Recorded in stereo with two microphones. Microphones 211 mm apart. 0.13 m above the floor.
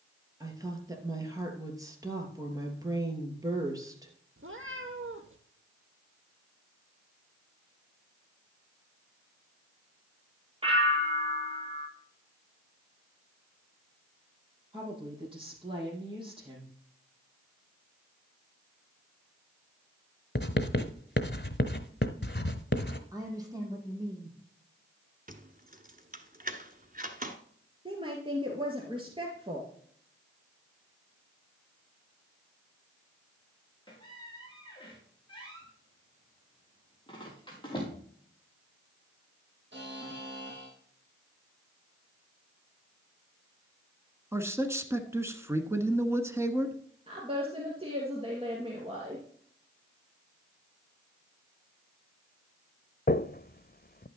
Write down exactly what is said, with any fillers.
I thought that my heart would stop or my brain burst. Probably the display amused him. I understand what you mean. They might think it wasn't respectful. Are such specters frequent in the woods, Hayward? I burst into tears as they led me away.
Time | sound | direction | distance
0.4 | a woman speaking | 15° right (ahead or behind) | 3 m
4.4 | a cat meowing | 70° right (ahead or behind) | 1.3 m
10.6 | a bell | 25° right (ahead or behind) | 2 m
14.7 | a woman speaking | 25° right (ahead or behind) | 5.5 m
20.4 | writing | 55° left (ahead or behind) | 1.0 m
23.1 | a woman speaking | 15° right (ahead or behind) | 5 m
25.3 | keys jangling | 40° right (ahead or behind) | 1.2 m
27.9 | a woman speaking | 25° right (ahead or behind) | 2.5 m
33.9 | a squeak | 20° left (ahead or behind) | 4.5 m
39.7 | a buzzer | 55° right (ahead or behind) | 3.5 m
44.3 | a man speaking | 15° right (ahead or behind) | 1.3 m
47.1 | a woman speaking | 25° right (ahead or behind) | 3 m
53.1 | footsteps | 45° left (ahead or behind) | 0.6 m